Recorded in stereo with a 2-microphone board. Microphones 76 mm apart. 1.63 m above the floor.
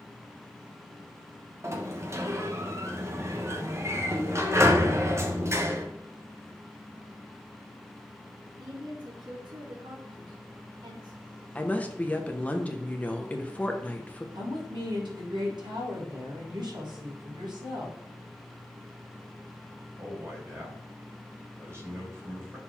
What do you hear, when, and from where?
1.6 s a sliding door: 35° right (ahead or behind), 1.0 m
8.6 s a woman speaking: 85° right, 3.5 m
11.6 s a woman speaking: 20° left (ahead or behind), 0.9 m
14.3 s a woman speaking: 80° right, 3.5 m
20.0 s a man speaking: 35° right (ahead or behind), 2.5 m